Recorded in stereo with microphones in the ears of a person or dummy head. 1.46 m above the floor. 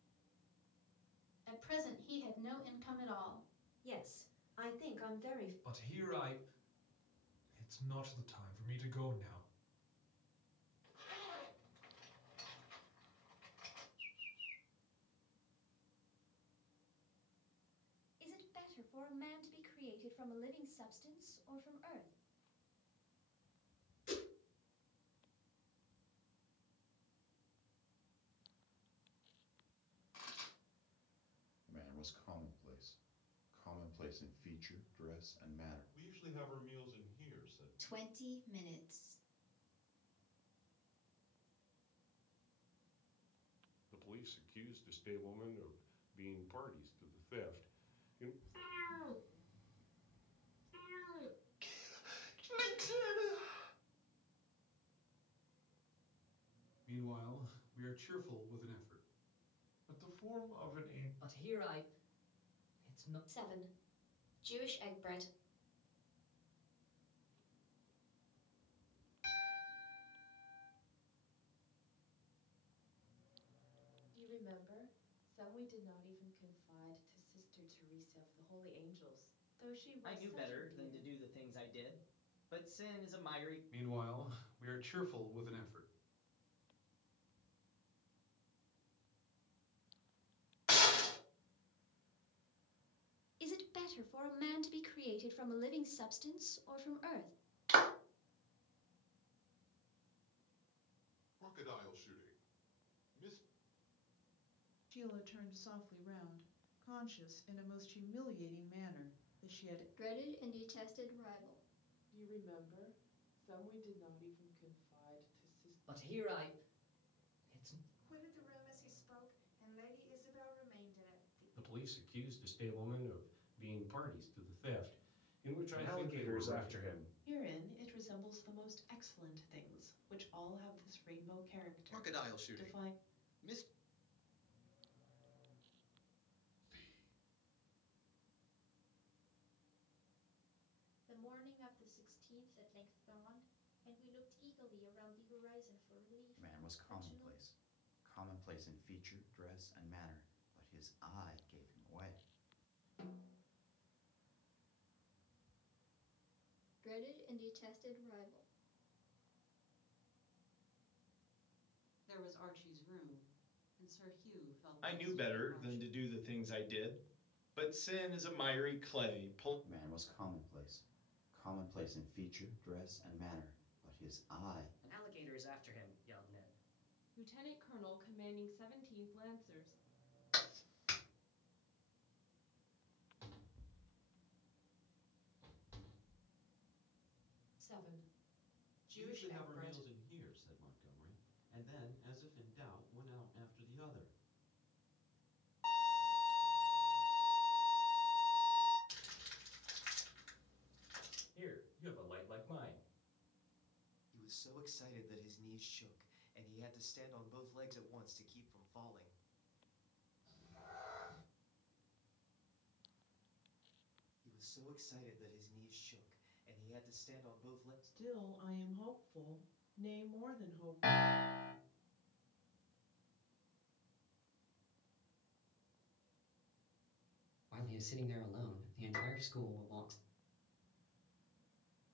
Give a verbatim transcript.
At present, he had no income at all. Yes, I think I'm very... But here I... It's not the time for me to go now. Is it better for a man to be created from a living substance or from earth? Man was commonplace. Commonplace in feature, dress, and manner. We usually have our meals in here, said... Twenty minutes. The police accused the stableman of being parties to the theft. You... Meanwhile, we are cheerful with an effort. But the form of an egg... But here I... It's not... Seven. Jewish egg bread. You remember? Some we did not even confide to Sister Teresa of the Holy Angels, though she was I knew better than to do the things I did, but sin is a miry... Meanwhile, we are cheerful with an effort. Is it better for a man to be created from a living substance or from earth? Crocodile shooting. Miss... Sheila turned softly round, conscious in a most humiliating manner that she had dreaded and detested rival. Do you remember? Some we did not even confide to Sister... But here I... It's... Quitted the room as he spoke, and Lady Isabel remained in it. The, the police accused the stableman of being parties to the theft, in which I think they were after him. Herein it resembles the most excellent things, which all have this rainbow character. Crocodile shooting. Define... Miss... The morning of the sixteenth at length dawned, and we looked eagerly around the horizon for relief. Man was commonplace. Commonplace in feature, dress, and manner, but his eye gave him away. Dreaded and detested rival. There was Archie's room, and Sir Hugh felt... I knew better than to do the things I did, but sin is a miry clay. Man was commonplace. Commonplace in feature, dress, and manner, but his eye... An alligator is after him, yelled Ned. Lieutenant Colonel commanding seventeenth Lancers. Seven. Jewish egg bread. We usually have our meals in here, said Montgomery, and then, as if in doubt, went out after the other. Here, you have a light like mine. He was so excited that his knees shook, and he had to stand on both legs at once to keep from falling. He was so excited that his knees shook, and he had to stand on both legs. Still, I am hopeful, nay, more than hopeful. While he is sitting there alone, the entire school walks...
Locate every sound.
1.5 s a woman speaking: 70° left (ahead or behind), 1.8 m
3.8 s a woman speaking: 40° left (ahead or behind), 1.3 m
5.6 s a man speaking: 75° left (ahead or behind), 1.7 m
10.8 s a zipper: 40° left (ahead or behind), 1.4 m
14.0 s a bird: 30° left (ahead or behind), 1.9 m
18.2 s a woman speaking: 15° left (ahead or behind), 0.7 m
24.1 s a whoosh: 45° left (ahead or behind), 0.7 m
30.1 s a pop: 50° left (ahead or behind), 2 m
31.7 s a man speaking: 55° left (ahead or behind), 0.5 m
35.9 s a man speaking: 40° left (ahead or behind), 1.4 m
37.8 s a woman speaking: 15° left (ahead or behind), 1.1 m
43.9 s a man speaking: 15° left (ahead or behind), 0.5 m
48.4 s a cat meowing: 15° left (ahead or behind), 2 m
51.6 s a sneeze: 5° right (ahead or behind), 0.7 m
56.9 s a man speaking: 80° left, 1.6 m
59.9 s a man speaking: 50° left (ahead or behind), 1.2 m
61.2 s a man speaking: 50° left (ahead or behind), 1.6 m
63.3 s a woman speaking: 35° left (ahead or behind), 1.0 m
69.2 s a piano: 45° left (ahead or behind), 0.9 m
74.1 s a woman speaking: 80° left, 1.2 m
80.0 s a man speaking: 60° left (ahead or behind), 0.5 m
83.7 s a man speaking: 5° left (ahead or behind), 0.8 m
90.7 s a gunshot: 45° left (ahead or behind), 1.3 m
93.4 s a woman speaking: 30° left (ahead or behind), 0.6 m
97.7 s a clap: 50° right (ahead or behind), 0.6 m
101.4 s a man speaking: 40° left (ahead or behind), 1.0 m
104.9 s a woman speaking: 60° left (ahead or behind), 0.7 m
110.0 s a woman speaking: 75° left (ahead or behind), 0.9 m
112.1 s a woman speaking: 30° left (ahead or behind), 0.9 m
115.9 s a man speaking: 15° right (ahead or behind), 0.6 m
117.9 s a woman speaking: 65° left (ahead or behind), 1.8 m
121.5 s a man speaking: 80° left, 1.6 m
125.7 s a man speaking: 60° left (ahead or behind), 1.3 m
127.3 s a woman speaking: 55° left (ahead or behind), 1.1 m
131.9 s a man speaking: 60° left (ahead or behind), 0.6 m
136.6 s whispering: centre (ahead or behind), 0.7 m
141.1 s a woman speaking: 45° left (ahead or behind), 0.9 m
146.4 s a man speaking: 50° left (ahead or behind), 0.6 m
153.0 s a snare drum: 40° left (ahead or behind), 1.1 m
156.8 s a woman speaking: 20° left (ahead or behind), 0.6 m
162.1 s a woman speaking: 75° left (ahead or behind), 0.9 m
164.8 s a man speaking: 5° left (ahead or behind), 0.7 m
169.7 s a man speaking: 5° right (ahead or behind), 0.8 m
174.8 s a man speaking: 80° left, 1.0 m
177.2 s a woman speaking: 60° left (ahead or behind), 0.5 m
180.3 s a clap: 70° left (ahead or behind), 1.5 m
183.2 s a cupboard door: 10° right (ahead or behind), 0.5 m
187.6 s a woman speaking: 70° left (ahead or behind), 1.7 m
188.9 s a man speaking: 70° left (ahead or behind), 1.9 m
195.6 s a violin: 20° left (ahead or behind), 0.7 m
198.9 s crumpling: centre (ahead or behind), 1.0 m
201.3 s a man speaking: 45° left (ahead or behind), 1.5 m
204.1 s a man speaking: 65° left (ahead or behind), 0.7 m
210.2 s a cat meowing: 10° left (ahead or behind), 0.7 m
214.2 s a man speaking: 15° left (ahead or behind), 1.1 m
217.8 s a woman speaking: 15° left (ahead or behind), 1.6 m
220.8 s a piano: 70° left (ahead or behind), 0.9 m
227.5 s a man speaking: 55° left (ahead or behind), 1.1 m
228.9 s a piano: 50° left (ahead or behind), 0.7 m